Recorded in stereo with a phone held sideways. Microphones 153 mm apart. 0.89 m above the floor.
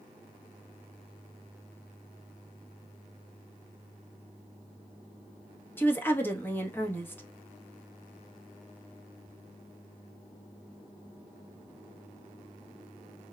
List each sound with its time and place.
5.8 s a woman speaking: 15° left (ahead or behind), 1.0 m